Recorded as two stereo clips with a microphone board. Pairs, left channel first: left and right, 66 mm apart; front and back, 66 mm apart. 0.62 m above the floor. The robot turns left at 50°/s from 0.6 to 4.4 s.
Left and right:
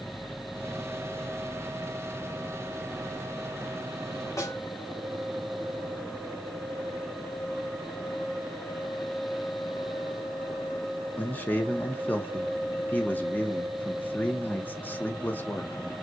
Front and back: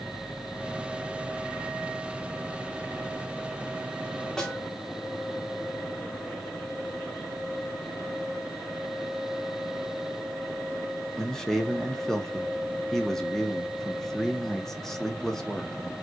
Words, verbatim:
Unshaven and filthy, he was reeling from three nights' sleepless work.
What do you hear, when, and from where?
4.4 s a snare drum: 80° left, 1.9 m
11.2 s a man speaking: 75° left, 1.1 m